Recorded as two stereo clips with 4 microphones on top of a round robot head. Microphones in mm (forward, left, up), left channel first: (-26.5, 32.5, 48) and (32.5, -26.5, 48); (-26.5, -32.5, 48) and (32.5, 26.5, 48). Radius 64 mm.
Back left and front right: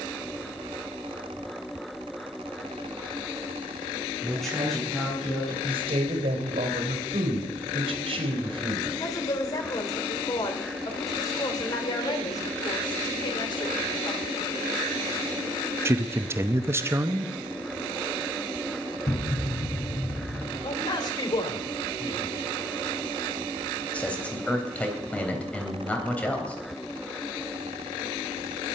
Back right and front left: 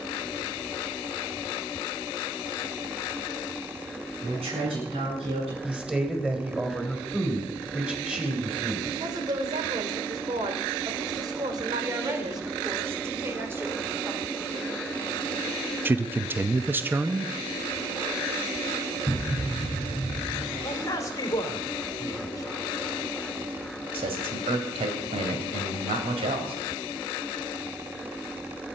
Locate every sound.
4.2 s a man speaking: 50° left, 6.5 m
5.6 s a woman speaking: 35° right, 3.5 m
8.9 s a woman speaking: 90° left, 2.5 m
11.8 s a woman speaking: 105° left, 3 m
15.8 s a man speaking: 5° right, 0.8 m
19.1 s a thud: 95° left, 4.5 m
20.6 s a man speaking: 175° left, 3 m
23.9 s a man speaking: 60° left, 3.5 m